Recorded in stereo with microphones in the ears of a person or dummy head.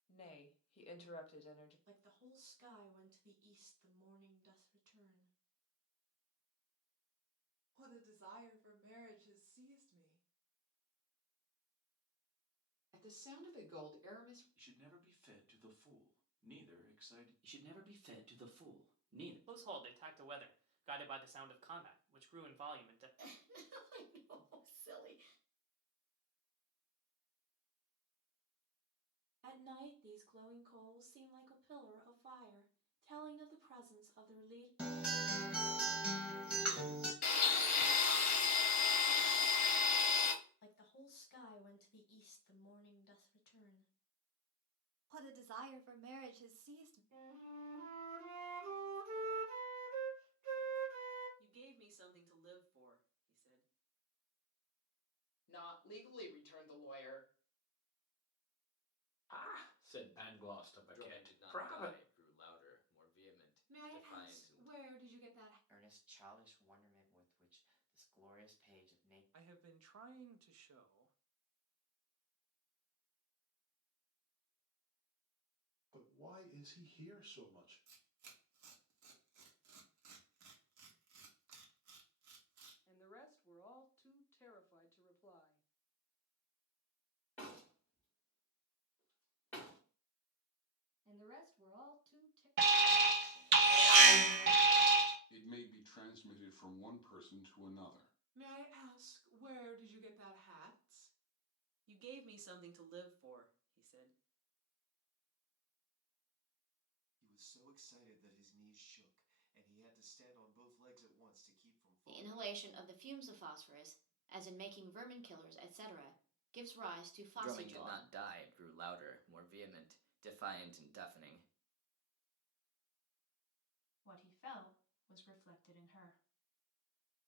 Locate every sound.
0.1 s a woman speaking: 35° left (ahead or behind), 0.7 m
1.9 s a woman speaking: 40° right (ahead or behind), 1.3 m
7.8 s a woman speaking: 65° right (ahead or behind), 1.0 m
12.9 s a woman speaking: 20° right (ahead or behind), 0.8 m
14.6 s a man speaking: 10° right (ahead or behind), 0.7 m
17.4 s a man speaking: 35° right (ahead or behind), 0.8 m
19.5 s a man speaking: 35° right (ahead or behind), 0.5 m
23.2 s a giggle: 60° right (ahead or behind), 1.1 m
29.4 s a woman speaking: 40° right (ahead or behind), 0.9 m
34.8 s a guitar: 5° right (ahead or behind), 0.8 m
37.2 s a blender: 45° left (ahead or behind), 0.7 m
40.6 s a woman speaking: 60° left (ahead or behind), 1.1 m
45.1 s a woman speaking: 80° right, 0.6 m
47.1 s a flute: 45° right (ahead or behind), 0.9 m
51.4 s a woman speaking: 65° right (ahead or behind), 1.1 m
55.5 s a woman speaking: 70° left (ahead or behind), 0.8 m
59.3 s a man speaking: 20° left (ahead or behind), 0.8 m
60.9 s a man speaking: 70° left (ahead or behind), 0.7 m
63.7 s a woman speaking: 70° right (ahead or behind), 1.0 m
65.7 s a man speaking: 5° right (ahead or behind), 0.8 m
69.3 s a man speaking: 85° right, 0.6 m
75.9 s a man speaking: 20° right (ahead or behind), 1.0 m
77.9 s tearing paper: 75° right (ahead or behind), 0.8 m
82.9 s a woman speaking: 15° left (ahead or behind), 0.6 m
87.4 s a door slam: 15° left (ahead or behind), 0.8 m
91.0 s a woman speaking: 30° right (ahead or behind), 1.5 m
92.6 s an alarm: 50° right (ahead or behind), 0.7 m
95.3 s a man speaking: 25° left (ahead or behind), 0.7 m
98.3 s a woman speaking: 70° right (ahead or behind), 1.0 m
101.9 s a woman speaking: 70° right (ahead or behind), 0.8 m
107.2 s a man speaking: 70° right (ahead or behind), 1.5 m
112.1 s a woman speaking: 40° right (ahead or behind), 0.8 m
117.4 s a man speaking: 55° right (ahead or behind), 0.6 m
124.0 s a woman speaking: 75° left (ahead or behind), 1.0 m